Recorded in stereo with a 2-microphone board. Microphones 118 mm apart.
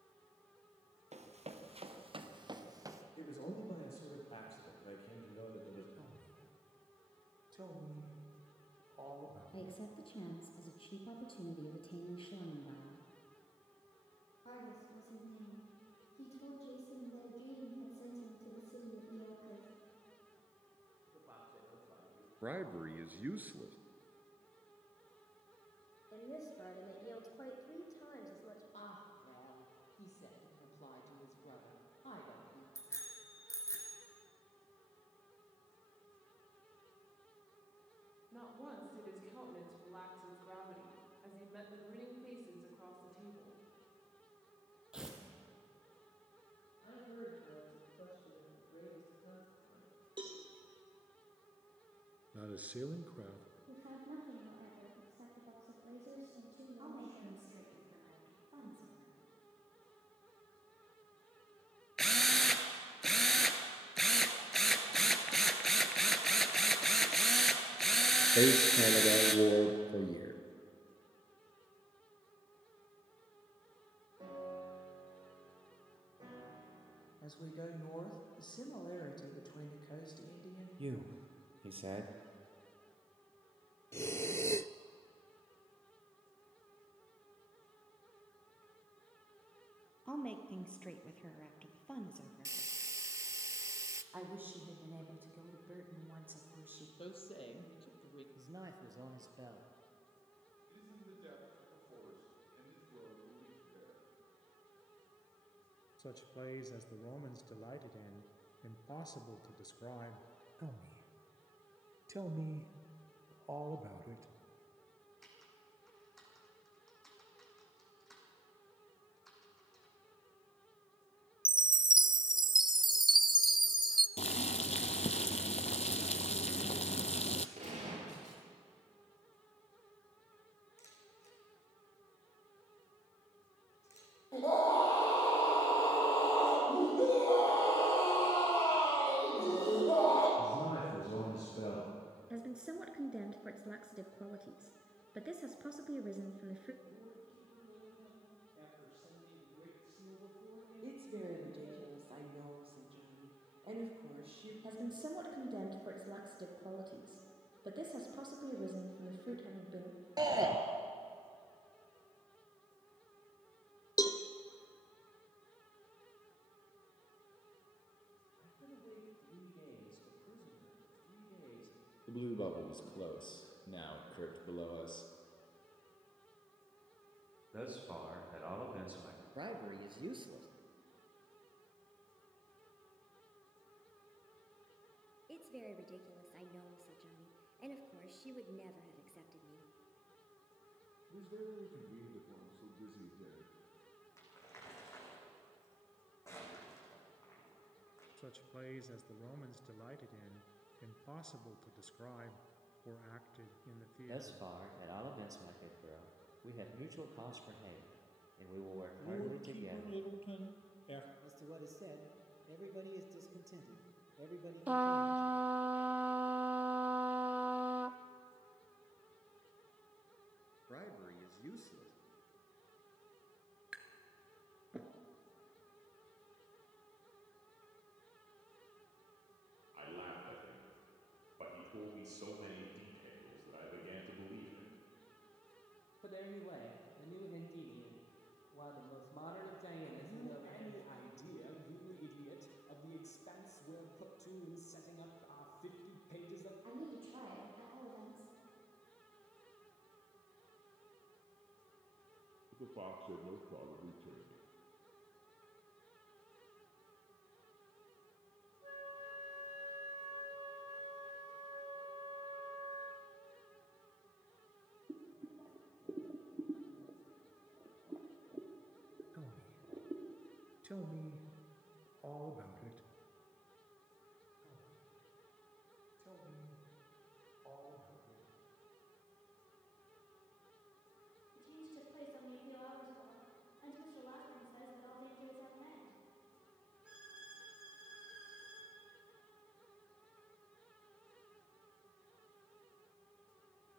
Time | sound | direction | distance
1.1 | running footsteps | 70° right (ahead or behind) | 2.5 m
3.2 | a man speaking | 60° left (ahead or behind) | 6.5 m
6.0 | a man speaking | 40° right (ahead or behind) | 5 m
9.5 | a woman speaking | 50° left (ahead or behind) | 2.5 m
14.4 | a woman speaking | 70° left (ahead or behind) | 5.5 m
21.1 | a man speaking | 20° right (ahead or behind) | 6 m
22.4 | a man speaking | 15° right (ahead or behind) | 1.2 m
26.1 | a woman speaking | 30° left (ahead or behind) | 5 m
28.7 | a woman speaking | 75° left (ahead or behind) | 5 m
32.8 | a bicycle bell | 25° left (ahead or behind) | 3 m
38.3 | a woman speaking | 5° right (ahead or behind) | 8.5 m
44.9 | tearing paper | 5° right (ahead or behind) | 3.5 m
46.8 | a woman speaking | 75° left (ahead or behind) | 7 m
50.2 | a cowbell | 40° right (ahead or behind) | 3 m
52.3 | a man speaking | 15° right (ahead or behind) | 1.3 m
53.7 | a woman speaking | 70° right (ahead or behind) | 4 m
56.8 | a woman speaking | 40° right (ahead or behind) | 7 m
62.0 | a drill | 5° left (ahead or behind) | 1.8 m
68.3 | a man speaking | 40° left (ahead or behind) | 1.9 m
74.2 | a piano | 40° right (ahead or behind) | 6.5 m
77.2 | a woman speaking | 40° left (ahead or behind) | 3.5 m
80.8 | a man speaking | 55° right (ahead or behind) | 2 m
83.9 | breathing | 25° left (ahead or behind) | 0.6 m
90.0 | a woman speaking | 10° left (ahead or behind) | 2 m
92.5 | frying | 25° right (ahead or behind) | 0.7 m
94.1 | a woman speaking | 15° right (ahead or behind) | 4 m
97.0 | a woman speaking | 55° left (ahead or behind) | 3 m
98.3 | a man speaking | 30° right (ahead or behind) | 2.5 m
100.7 | a man speaking | 40° right (ahead or behind) | 9.5 m
106.0 | a man speaking | 35° left (ahead or behind) | 1.3 m
110.6 | a man speaking | 25° right (ahead or behind) | 1.5 m
115.2 | typing on a keyboard | centre (ahead or behind) | 5 m
121.5 | a chime | 40° right (ahead or behind) | 0.6 m
124.2 | boiling | 70° left (ahead or behind) | 0.9 m
127.6 | a gunshot | 80° right | 9 m
130.8 | a camera shutter | 70° left (ahead or behind) | 4.5 m
134.3 | a scream | 30° left (ahead or behind) | 9 m
140.4 | a man speaking | 75° left (ahead or behind) | 6 m
142.3 | a woman speaking | 10° right (ahead or behind) | 1.4 m
146.8 | a man speaking | 40° right (ahead or behind) | 6.5 m
150.8 | a woman speaking | 55° right (ahead or behind) | 5 m
154.6 | a woman speaking | 40° right (ahead or behind) | 3.5 m
160.2 | a shout | 35° right (ahead or behind) | 1.8 m
164.0 | a cowbell | 30° left (ahead or behind) | 1.3 m
168.4 | a man speaking | 45° left (ahead or behind) | 5.5 m
172.1 | a man speaking | 40° left (ahead or behind) | 2.5 m
177.5 | a man speaking | 15° right (ahead or behind) | 5.5 m
179.3 | a man speaking | 45° right (ahead or behind) | 2 m
185.3 | a woman speaking | centre (ahead or behind) | 2 m
191.1 | a man speaking | 50° right (ahead or behind) | 3 m
194.2 | crumpling | 25° left (ahead or behind) | 6 m
198.2 | a man speaking | 5° left (ahead or behind) | 1.1 m
204.1 | a man speaking | 30° right (ahead or behind) | 2.5 m
209.0 | a man speaking | 55° left (ahead or behind) | 2.5 m
211.2 | a man speaking | 30° right (ahead or behind) | 3 m
214.7 | a trumpet | 15° right (ahead or behind) | 0.8 m
220.7 | a man speaking | 30° left (ahead or behind) | 1.7 m
223.7 | tapping | 10° right (ahead or behind) | 1.8 m
229.7 | a man speaking | 75° right (ahead or behind) | 6.5 m
236.0 | a man speaking | 65° left (ahead or behind) | 4.5 m
239.8 | a man speaking | 75° left (ahead or behind) | 4 m
246.6 | a woman speaking | 50° right (ahead or behind) | 7.5 m
252.5 | a man speaking | 60° right (ahead or behind) | 2 m
258.6 | a flute | 60° right (ahead or behind) | 7 m
264.9 | boiling | 25° right (ahead or behind) | 2 m
269.1 | a man speaking | 10° right (ahead or behind) | 1.7 m
274.4 | a man speaking | 15° right (ahead or behind) | 6.5 m
281.4 | a woman speaking | 40° left (ahead or behind) | 9 m
286.9 | a violin | 10° right (ahead or behind) | 6 m